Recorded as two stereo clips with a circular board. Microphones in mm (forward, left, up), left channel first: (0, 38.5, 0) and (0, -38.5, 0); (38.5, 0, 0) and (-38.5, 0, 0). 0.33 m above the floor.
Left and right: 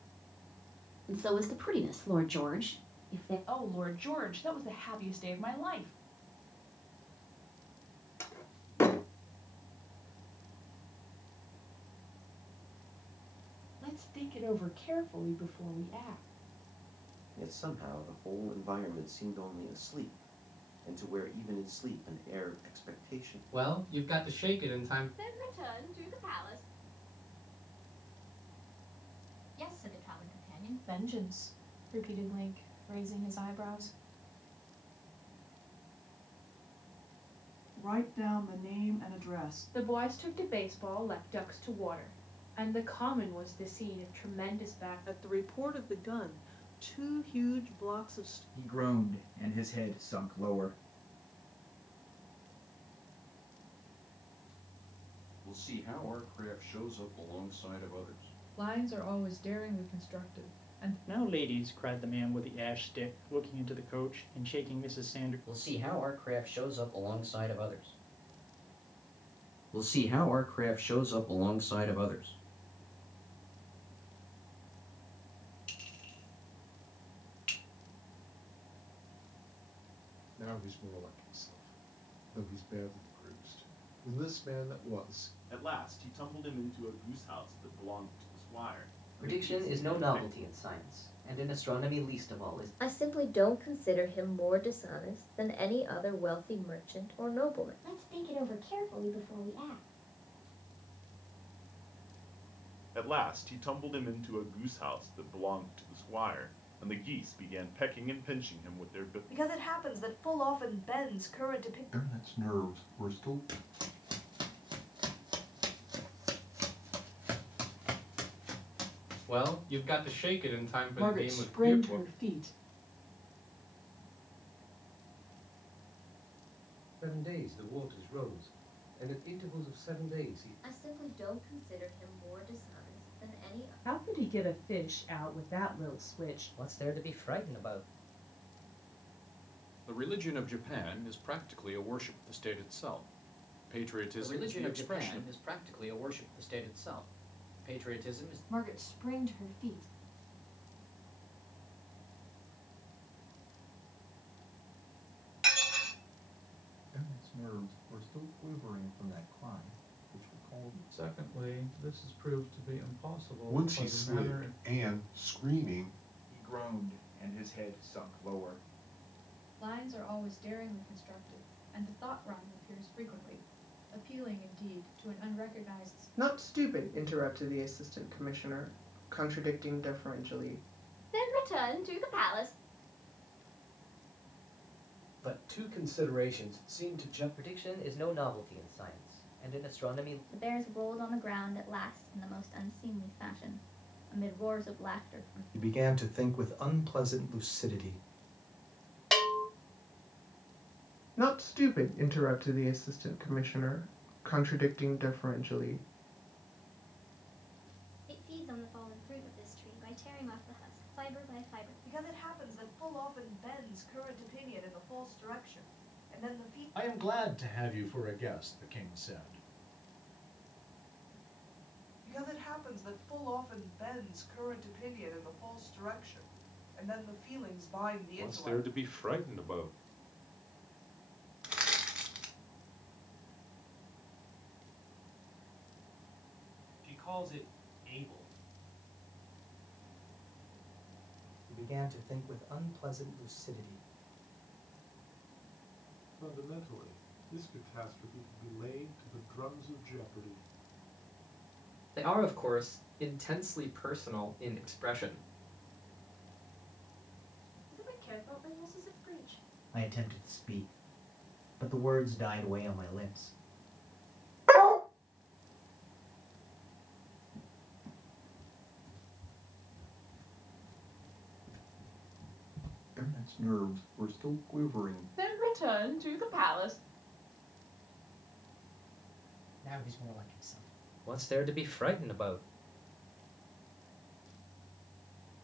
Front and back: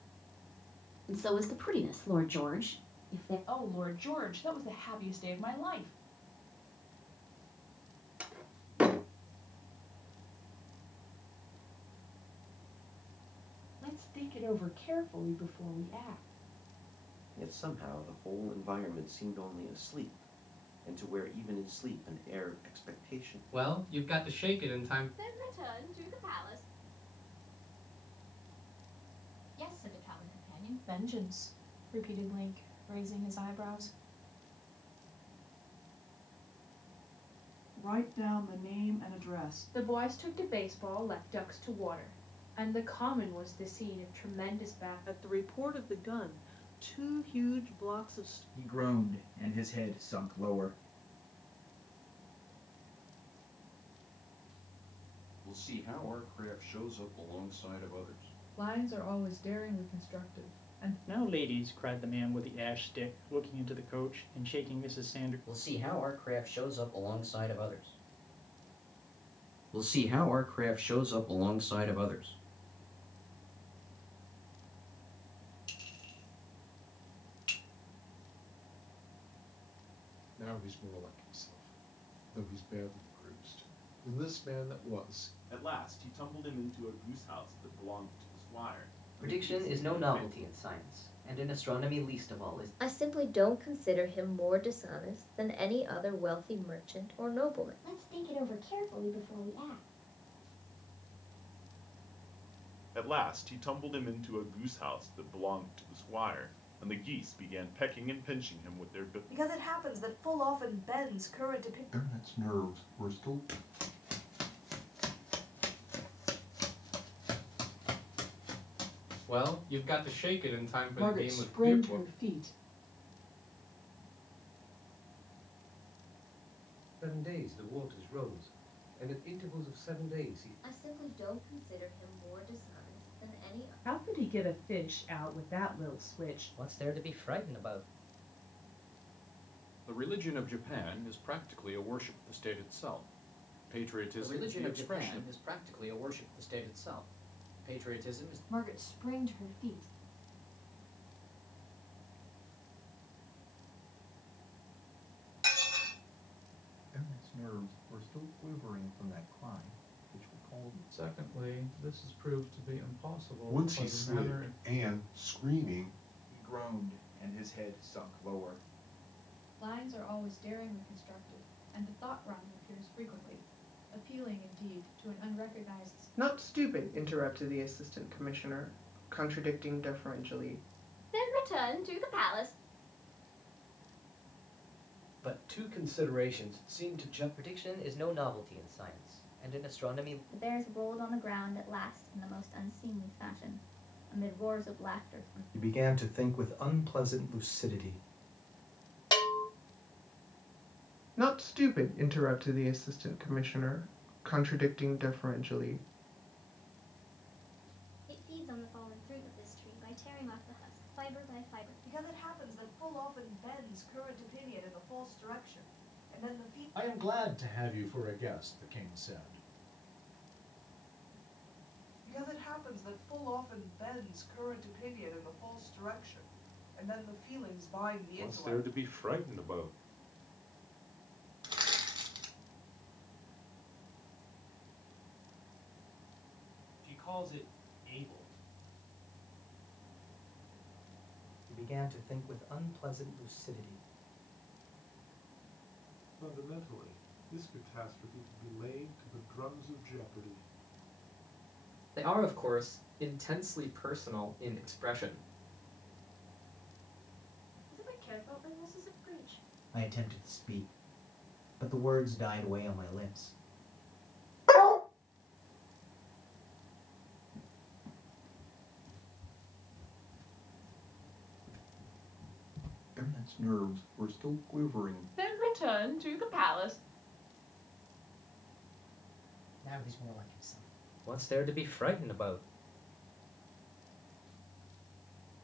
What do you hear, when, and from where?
1.1 s a woman speaking: 100° right, 0.9 m; by 3.4 s 25° left, 1.3 m
3.5 s a woman speaking: 15° left, 1.6 m
8.2 s a door slam: 115° left, 0.6 m
13.8 s a woman speaking: 5° right, 1.5 m
17.4 s a man speaking: 120° right, 1.3 m
23.5 s a man speaking: 105° right, 2 m
25.2 s a woman speaking: 145° right, 1.8 m
29.6 s a woman speaking: straight ahead, 3 m
30.9 s a woman speaking: 140° right, 1.9 m
37.8 s a woman speaking: 10° left, 2.5 m
39.7 s a woman speaking: 35° left, 1.5 m
45.1 s a woman speaking: 40° left, 0.8 m
48.5 s a man speaking: 40° left, 2.5 m
55.4 s a man speaking: 35° left, 2 m
58.6 s a woman speaking: 5° left, 1.0 m
61.1 s a man speaking: 45° left, 0.9 m
65.5 s a man speaking: 30° right, 1.8 m
69.7 s a man speaking: 110° left, 1.3 m
75.7 s a clink: 15° left, 1.6 m
80.4 s a man speaking: 75° right, 1.1 m
85.5 s a man speaking: 5° left, 1.8 m
89.2 s a man speaking: 120° right, 1.9 m
92.8 s a woman speaking: 110° left, 0.9 m
97.8 s a woman speaking: 15° left, 2.5 m
103.0 s a man speaking: 115° right, 0.9 m
109.3 s a woman speaking: 150° left, 1.2 m
111.9 s a man speaking: 30° left, 2.5 m
113.5 s footsteps: 115° right, 1.5 m; by 120.2 s 5° left, 2.5 m
119.3 s a man speaking: 20° left, 2 m
121.0 s a woman speaking: 5° left, 1.9 m
127.0 s a man speaking: 115° right, 1.8 m
130.6 s a woman speaking: 5° left, 2.5 m
133.8 s a woman speaking: 50° left, 2 m
136.6 s a man speaking: 115° left, 1.0 m
139.9 s a man speaking: 20° left, 0.9 m
144.2 s a man speaking: 160° right, 1.5 m
148.5 s a woman speaking: 5° left, 2.5 m
155.4 s dishes clattering: 170° right, 1.0 m
156.9 s a man speaking: 80° right, 1.4 m
160.9 s a man speaking: 140° right, 2.0 m
163.5 s a man speaking: 145° right, 1.5 m
166.3 s a man speaking: 25° left, 2.0 m
169.6 s a woman speaking: 5° left, 2.5 m
176.2 s a woman speaking: 115° right, 1.5 m
181.1 s a woman speaking: 50° left, 1.4 m
185.2 s a man speaking: 115° right, 2.0 m
187.4 s a man speaking: 85° left, 1.2 m
190.3 s a woman speaking: 25° left, 1.2 m
195.5 s a man speaking: 25° right, 1.4 m
199.1 s a bell: 5° left, 1.1 m
201.2 s a woman speaking: 105° left, 1.1 m
208.1 s a woman speaking: 10° right, 2.0 m
211.8 s a woman speaking: 20° left, 2.5 m
216.8 s a man speaking: 175° right, 1.9 m
222.1 s a woman speaking: straight ahead, 2.5 m
228.2 s a man speaking: 160° right, 1.0 m
231.4 s crushing: 165° right, 1.0 m
236.8 s a man speaking: 5° right, 2.5 m
241.5 s a man speaking: 65° right, 1.4 m
246.2 s a man speaking: 40° left, 2.5 m
252.0 s a man speaking: 160° right, 1.4 m
257.7 s a woman speaking: 40° left, 2.5 m
259.7 s a man speaking: 25° left, 2.5 m
264.5 s a dog barking: 25° right, 0.7 m
267.4 s a cupboard door: 130° right, 1.2 m
273.0 s a man speaking: 125° right, 1.5 m
275.2 s a woman speaking: 100° right, 1.3 m
279.6 s a man speaking: 5° left, 3 m
281.1 s a man speaking: 10° right, 0.9 m